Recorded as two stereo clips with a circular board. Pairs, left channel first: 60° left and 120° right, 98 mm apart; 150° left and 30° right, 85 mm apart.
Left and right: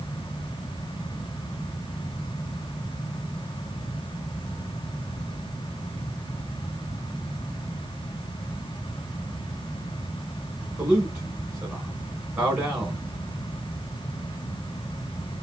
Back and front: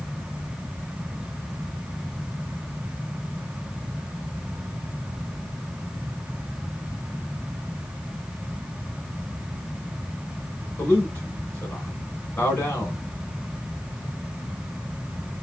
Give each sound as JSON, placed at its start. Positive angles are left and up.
{"t": 10.8, "sound": "a man speaking", "azimuth_deg": 180, "distance_m": 1.7}